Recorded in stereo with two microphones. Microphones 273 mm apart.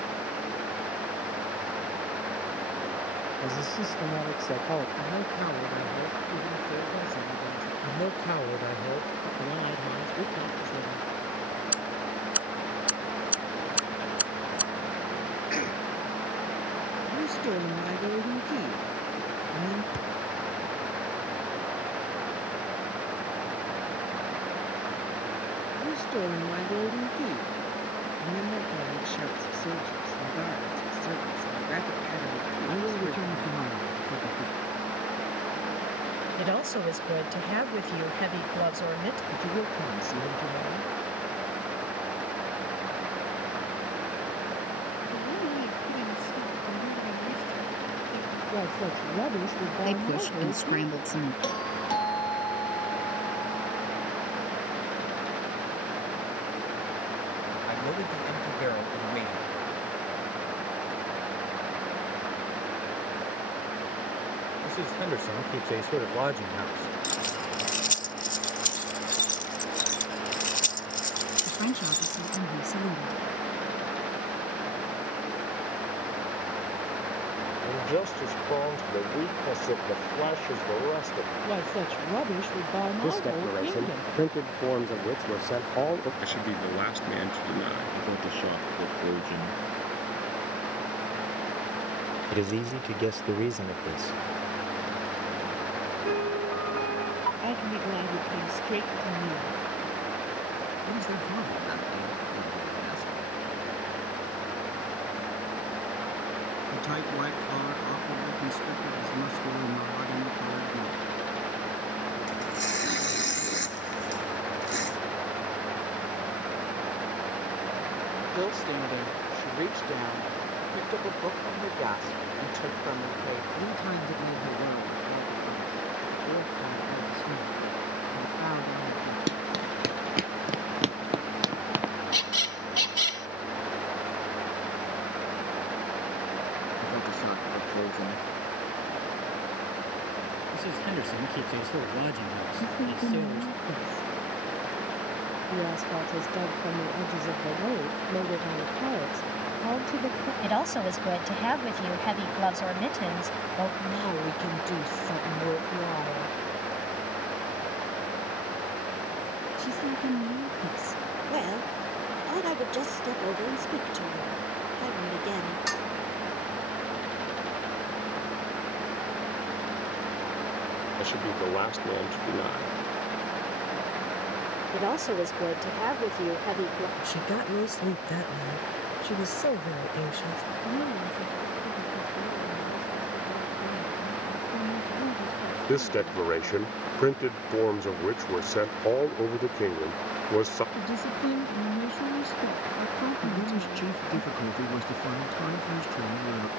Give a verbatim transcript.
As a systematic psychologist, I'm no coward, I hope, even if there is evidence. I'm no coward, I hope. One-eyed minds, we practice living. You stole my golden key. And then... You stole my golden key. And then that guy shouts of soldiers and guards and servants and a rapid pattern of troops. I will return tomorrow for the key. It also is good to have with you heavy gloves or mittens. But you will come and see him tomorrow? Why, such rubbish with bad They pushed and scrambled some... I loaded the empty barrel and waited. Missus Henderson keeps a sort of lodging house. The French officer and he saluted. I'm just as prone to the weakness of the flesh as the rest of it. Why, such rubbish would buy my This declaration, printed forms of which were sent all over. I should be the last man to deny. I thought the shop looked virgin. It is easy to guess the reason of this. I can be glad you came straight to me. What is there wrong with that thing? Nobody asked. The tight white collar awkwardly constricted his muscular mahogany-colored neck. Still standing, she reached down, picked up a book from her desk, and took from the paper. Many times it made her worry all the place. The fourth time it made the stomach ache, and the frown down her front. The shock of repulsion. Missus Henderson keeps a sort of lodging house. A sailor's... The asphalt is dug from the edges of the lake, loaded on carts, hauled to the... It also is good to have with you heavy gloves or mittens. Oh, now we can do something worthwhile. She's like a new piece. Well, I thought I would just step over and speak to you. Hiram began it. I should be the last man to deny. It also is good to have with you heavy gloves. She got no sleep that night. She was so very anxious. This declaration, printed forms of which were sent all over the kingdom, was some... The discipline and mutual respect are complimentary. The chief difficulty was to find time for his training without...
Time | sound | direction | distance
3.4 | a man speaking | 15° left (ahead or behind) | ?
5.0 | a man speaking | 45° left (ahead or behind) | ?
7.8 | a man speaking | 40° left (ahead or behind) | ?
9.4 | a man speaking | 25° left (ahead or behind) | ?
11.7 | ticking | 5° right (ahead or behind) | ?
15.5 | a cough | 30° left (ahead or behind) | ?
17.1 | a woman speaking | 35° right (ahead or behind) | ?
19.9 | a thud | 55° right (ahead or behind) | ?
25.8 | a woman speaking | 5° left (ahead or behind) | ?
32.7 | a man speaking | 5° left (ahead or behind) | ?
36.4 | a woman speaking | 50° right (ahead or behind) | ?
39.3 | a man speaking | 35° left (ahead or behind) | ?
45.1 | a woman speaking | 75° left (ahead or behind) | ?
48.5 | a woman speaking | 10° left (ahead or behind) | ?
49.9 | a woman speaking | 30° left (ahead or behind) | ?
51.4 | a doorbell | 15° left (ahead or behind) | ?
57.7 | a man speaking | 40° left (ahead or behind) | ?
64.7 | a man speaking | 10° right (ahead or behind) | ?
67.0 | keys jangling | 30° left (ahead or behind) | ?
71.5 | a woman speaking | 60° left (ahead or behind) | ?
77.7 | a man speaking | 25° left (ahead or behind) | ?
81.5 | a woman speaking | 5° left (ahead or behind) | ?
83.0 | a man speaking | 10° left (ahead or behind) | ?
86.2 | a man speaking | 45° left (ahead or behind) | ?
87.9 | a man speaking | 60° right (ahead or behind) | ?
92.3 | a man speaking | 25° right (ahead or behind) | ?
96.0 | a piano | 65° right (ahead or behind) | ?
97.4 | a woman speaking | 25° right (ahead or behind) | ?
100.9 | a man speaking | 75° right (ahead or behind) | ?
106.7 | a man speaking | 55° right (ahead or behind) | ?
112.3 | tearing paper | 40° left (ahead or behind) | ?
118.3 | a woman speaking | 15° right (ahead or behind) | ?
123.6 | a man speaking | 85° left | ?
129.3 | running footsteps | 40° right (ahead or behind) | ?
132.1 | a squeak | 60° left (ahead or behind) | ?
136.8 | a man speaking | 65° left (ahead or behind) | ?
140.5 | a man speaking | 55° right (ahead or behind) | ?
142.5 | a woman speaking | 50° left (ahead or behind) | ?
145.5 | a woman speaking | 15° right (ahead or behind) | ?
150.4 | a woman speaking | centre (ahead or behind) | ?
153.8 | a woman speaking | 20° left (ahead or behind) | ?
159.6 | a woman speaking | 60° right (ahead or behind) | ?
161.3 | a woman speaking | 25° right (ahead or behind) | ?
165.7 | dishes clattering | centre (ahead or behind) | ?
171.0 | a man speaking | 20° left (ahead or behind) | ?
174.7 | a woman speaking | 10° right (ahead or behind) | ?
177.0 | a woman speaking | 55° left (ahead or behind) | ?
180.6 | a woman speaking | 50° left (ahead or behind) | ?
185.7 | a man speaking | 10° left (ahead or behind) | ?
190.8 | a woman speaking | 65° left (ahead or behind) | ?
193.2 | a man speaking | 75° left (ahead or behind) | ?